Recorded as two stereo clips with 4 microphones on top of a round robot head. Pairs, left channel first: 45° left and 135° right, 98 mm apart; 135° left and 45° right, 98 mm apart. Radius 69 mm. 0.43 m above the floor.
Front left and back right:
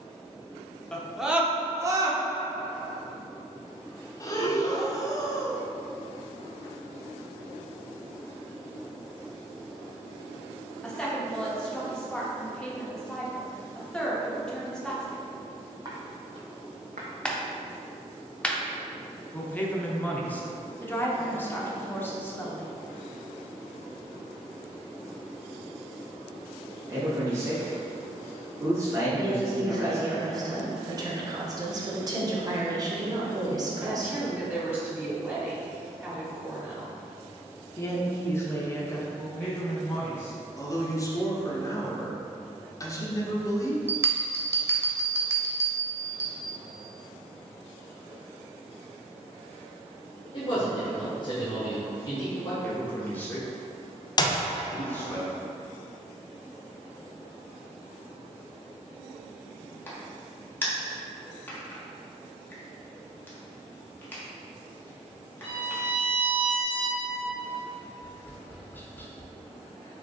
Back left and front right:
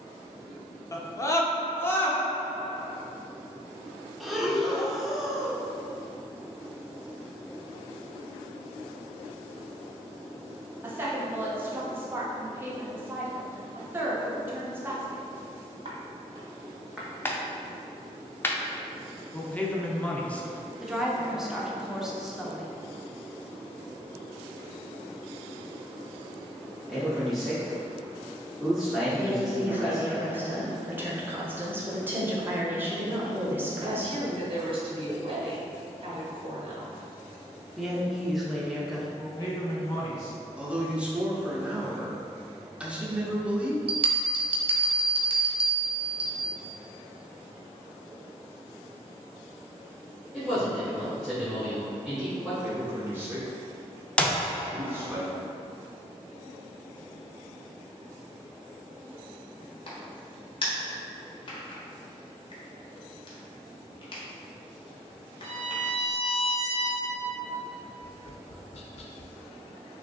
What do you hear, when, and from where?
0.9 s a scream: 120° left, 0.8 m; by 2.2 s 165° right, 1.1 m
4.2 s breathing: 45° left, 0.8 m
10.8 s a woman speaking: 25° right, 0.8 m
15.8 s footsteps: 80° right, 0.7 m; by 17.1 s 135° right, 1.0 m
17.2 s a clap: 115° left, 0.6 m
19.3 s a man speaking: 85° left, 0.8 m
20.8 s a woman speaking: 30° left, 0.9 m
26.9 s a man speaking: 135° right, 1.4 m
29.2 s a woman speaking: 105° right, 1.2 m
33.8 s a woman speaking: 65° right, 1.6 m
37.8 s a woman speaking: 40° left, 0.8 m
39.2 s a man speaking: 105° left, 1.3 m
40.6 s a man speaking: 25° left, 1.0 m
43.9 s a bell: 70° right, 1.0 m
50.3 s a man speaking: 40° left, 1.7 m
52.6 s a man speaking: 5° right, 1.2 m
54.2 s a clap: 60° left, 0.8 m
59.9 s a crack: 115° left, 1.3 m
65.4 s a violin: 100° left, 1.9 m
68.0 s tapping: 120° left, 0.5 m